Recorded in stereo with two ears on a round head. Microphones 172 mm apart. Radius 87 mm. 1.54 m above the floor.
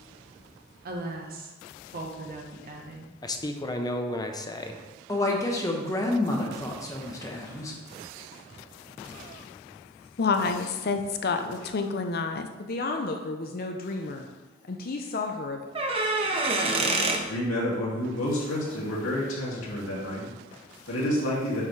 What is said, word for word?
Alas, faltered out the abbot. I speak what I know when I say. Oh, I guess your grandmother taught so, Mister Adams. Why, said Scott with twinkling eyes. But the onlooker was no dreamer, and he saw her of three men upon whom most rested were very taciturn that night, but it is likely that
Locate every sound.
0.8 s a woman speaking: 50° right (ahead or behind), 1.1 m
3.2 s a man speaking: 20° left (ahead or behind), 0.7 m
5.1 s a woman speaking: 15° left (ahead or behind), 1.2 m
10.2 s a woman speaking: 55° left (ahead or behind), 0.7 m
12.6 s a woman speaking: 50° left (ahead or behind), 0.6 m
15.8 s a squeak: 30° right (ahead or behind), 0.9 m
17.3 s a man speaking: 85° left, 2.5 m